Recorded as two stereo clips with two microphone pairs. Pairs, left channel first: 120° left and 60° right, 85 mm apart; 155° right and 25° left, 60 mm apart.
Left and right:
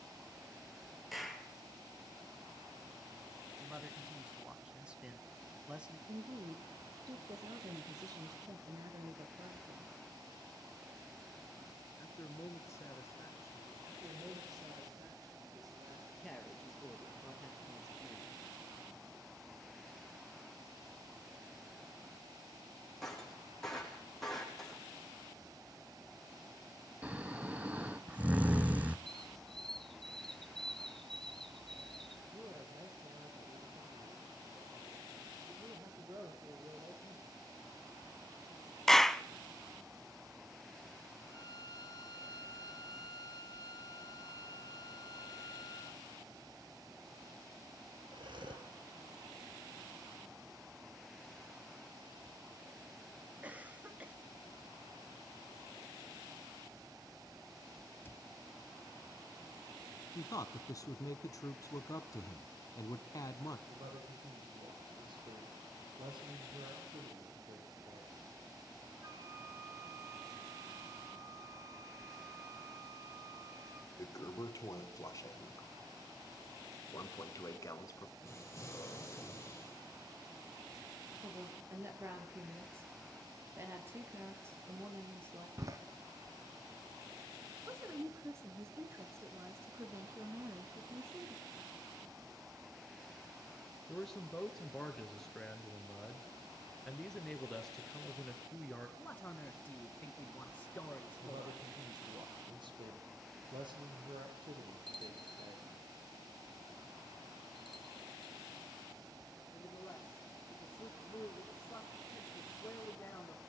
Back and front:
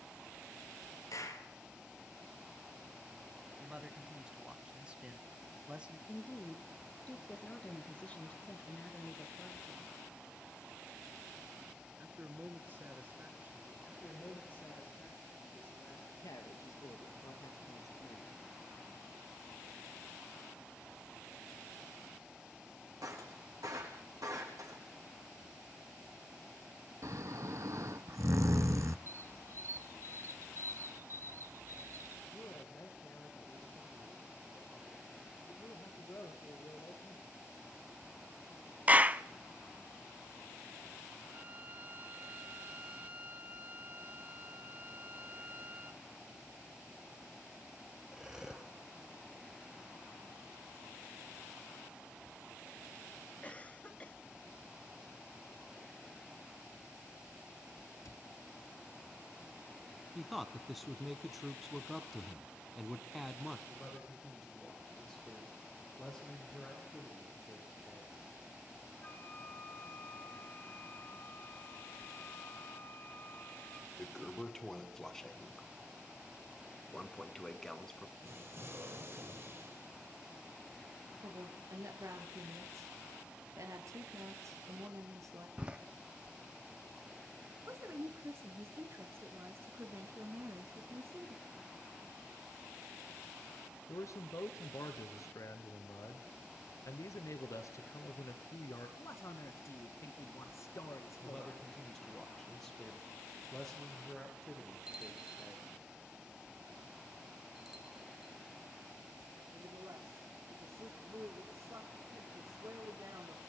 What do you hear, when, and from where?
1.1 s a clap: 145° right, 3 m
3.6 s a man speaking: 10° right, 1.1 m
6.1 s a woman speaking: 90° right, 3.5 m
12.0 s a man speaking: 75° left, 3 m
13.8 s a man speaking: 95° right, 9 m
16.1 s a woman speaking: 150° right, 4 m
23.0 s breaking glass: 35° left, 6.5 m
27.0 s snoring: 10° left, 0.7 m
29.1 s a squeak: 40° left, 0.6 m
32.3 s a man speaking: 105° right, 4 m
38.9 s a clap: 40° left, 0.8 m
41.3 s a violin: 85° left, 4 m
48.1 s breathing: 55° right, 3 m
53.4 s a cough: 115° right, 1.2 m
58.0 s a cupboard door: 175° right, 4 m
60.1 s a man speaking: 115° left, 1.3 m
63.7 s a man speaking: 75° right, 7 m
69.0 s a flute: 100° right, 2.5 m
74.0 s a toilet flushing: 125° left, 1.6 m
78.2 s an explosion: 65° left, 6 m
81.2 s a woman speaking: straight ahead, 4 m
85.6 s a door slam: 45° right, 1.4 m
87.7 s a woman speaking: 10° right, 2.5 m
93.9 s a man speaking: 155° right, 2.5 m
99.0 s a man speaking: 170° right, 2.5 m
101.2 s a man speaking: 75° right, 5 m
104.9 s a bell: 55° right, 2.5 m
109.5 s a man speaking: 60° left, 6 m